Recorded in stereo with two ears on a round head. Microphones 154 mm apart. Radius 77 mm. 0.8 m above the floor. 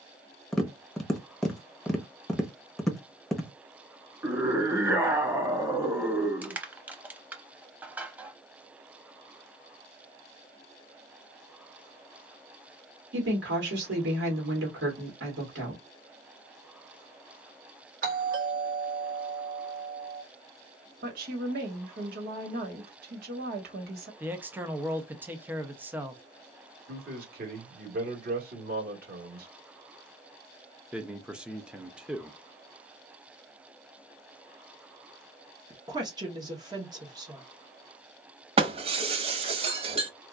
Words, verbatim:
Peeping cautiously behind the window curtain, I looked out. But she remained from July ninth to July twenty-second. The external world could take care of itself. Truth is, Kitty, you better dress in monotones. Sydney perceived him, too. The question is offensive, sir.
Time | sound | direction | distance
0.5 | tapping | centre (ahead or behind) | 0.9 m
4.2 | a scream | 15° right (ahead or behind) | 1.0 m
6.4 | crushing | 10° right (ahead or behind) | 0.6 m
13.1 | a woman speaking | 75° right (ahead or behind) | 1.8 m
18.0 | a doorbell | 55° right (ahead or behind) | 1.8 m
21.0 | a woman speaking | 60° right (ahead or behind) | 1.6 m
24.2 | a man speaking | 10° right (ahead or behind) | 0.7 m
26.9 | a man speaking | 55° right (ahead or behind) | 2 m
30.9 | a man speaking | 5° right (ahead or behind) | 0.6 m
35.7 | a woman speaking | 25° right (ahead or behind) | 1.1 m
38.6 | breaking glass | 35° right (ahead or behind) | 0.9 m